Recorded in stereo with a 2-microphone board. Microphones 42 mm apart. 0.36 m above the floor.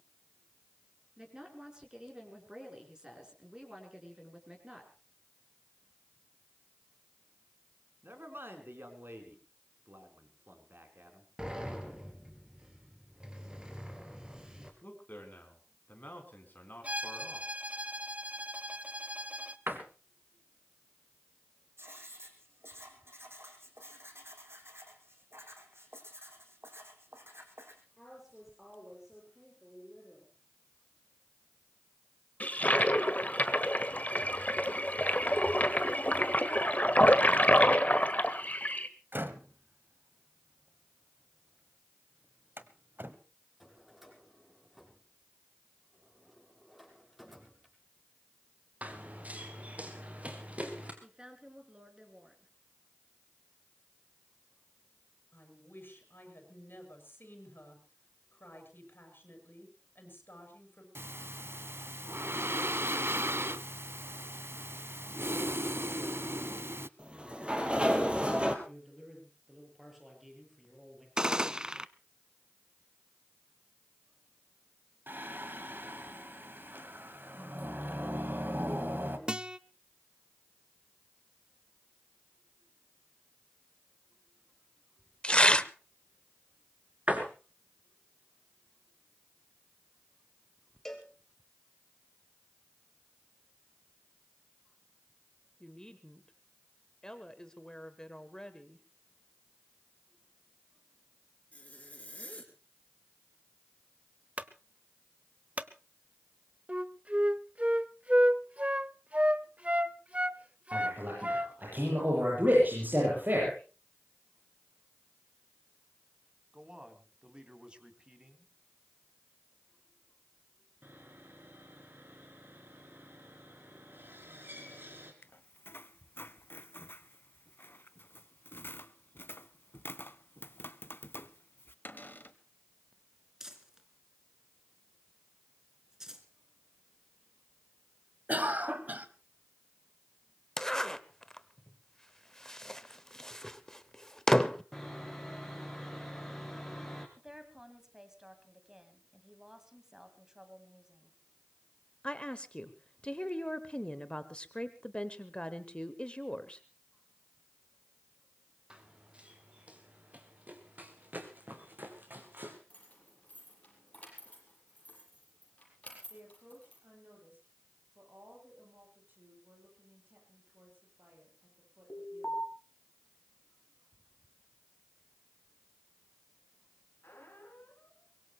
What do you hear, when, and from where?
1.2 s a woman speaking: 20° right (ahead or behind), 5 m
8.0 s a man speaking: 65° right (ahead or behind), 4.5 m
11.4 s a sliding door: 20° right (ahead or behind), 3.5 m
14.8 s a man speaking: 45° left (ahead or behind), 4 m
16.8 s a violin: 40° right (ahead or behind), 0.7 m
19.7 s a door slam: 60° right (ahead or behind), 2.5 m
21.8 s writing: 85° right, 3.5 m
28.0 s a woman speaking: 5° right (ahead or behind), 7 m
32.4 s a toilet flushing: 40° left (ahead or behind), 1.5 m
39.1 s a door slam: 60° right (ahead or behind), 1.4 m
43.6 s a drawer: 5° right (ahead or behind), 6.5 m
48.8 s running footsteps: 40° right (ahead or behind), 3 m; by 50.9 s 35° right (ahead or behind), 4.5 m
51.0 s a woman speaking: 20° right (ahead or behind), 4 m
55.3 s a woman speaking: 55° left (ahead or behind), 7.5 m
61.0 s breathing: 80° right, 0.5 m
67.0 s a sliding door: 25° right (ahead or behind), 2.5 m
68.7 s a man speaking: 5° right (ahead or behind), 9 m
71.2 s a gunshot: 20° right (ahead or behind), 0.6 m
75.1 s singing: 60° right (ahead or behind), 2 m
79.3 s a guitar: 25° right (ahead or behind), 0.7 m
85.2 s tearing paper: 25° left (ahead or behind), 0.6 m
87.1 s a door slam: 35° right (ahead or behind), 4.5 m
90.8 s a cowbell: 10° left (ahead or behind), 3 m
95.6 s a woman speaking: 15° left (ahead or behind), 1.2 m
101.5 s a zipper: 35° left (ahead or behind), 5 m
104.4 s a clunk: 40° right (ahead or behind), 1.0 m
106.7 s a flute: 35° right (ahead or behind), 0.6 m
110.7 s a man speaking: 50° right (ahead or behind), 9 m
116.5 s a man speaking: 25° right (ahead or behind), 3 m
120.8 s sawing: 65° right (ahead or behind), 4 m
125.2 s a squeak: 65° left (ahead or behind), 0.7 m
131.8 s a cupboard door: 50° left (ahead or behind), 1.4 m
133.4 s crumpling: 15° right (ahead or behind), 2.5 m
138.3 s a cough: 40° right (ahead or behind), 1.5 m
140.6 s a zipper: 15° left (ahead or behind), 0.9 m
144.7 s sawing: 5° left (ahead or behind), 4 m
147.2 s a woman speaking: 15° right (ahead or behind), 2 m
152.0 s a woman speaking: 25° left (ahead or behind), 1.0 m
158.7 s running footsteps: 25° right (ahead or behind), 3 m; by 162.6 s 55° right (ahead or behind), 5 m
162.7 s keys jangling: 35° left (ahead or behind), 7.5 m
166.1 s a woman speaking: 50° right (ahead or behind), 9.5 m
171.9 s an alarm: 50° left (ahead or behind), 3.5 m
177.0 s a squeak: 65° left (ahead or behind), 3 m